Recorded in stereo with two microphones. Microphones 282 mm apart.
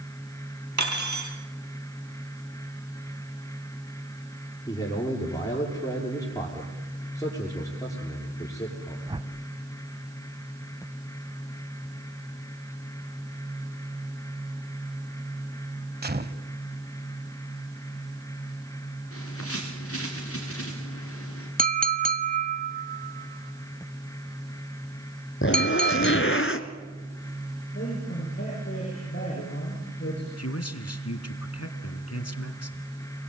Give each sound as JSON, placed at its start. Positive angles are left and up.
{"t": 0.8, "sound": "cutlery clinking", "side_deg": -75, "distance_m": 3.5}
{"t": 4.7, "sound": "a man speaking", "side_deg": 15, "distance_m": 6.0}
{"t": 9.1, "sound": "a whoosh", "side_deg": -15, "distance_m": 1.1}
{"t": 16.0, "sound": "a gunshot", "side_deg": -35, "distance_m": 1.1}
{"t": 19.1, "sound": "a bird", "side_deg": 50, "distance_m": 6.0}
{"t": 21.6, "sound": "a clink", "side_deg": -30, "distance_m": 0.8}
{"t": 25.4, "sound": "a zipper", "side_deg": 45, "distance_m": 1.3}
{"t": 27.7, "sound": "a man speaking", "side_deg": 40, "distance_m": 9.5}
{"t": 30.4, "sound": "a man speaking", "side_deg": 60, "distance_m": 2.0}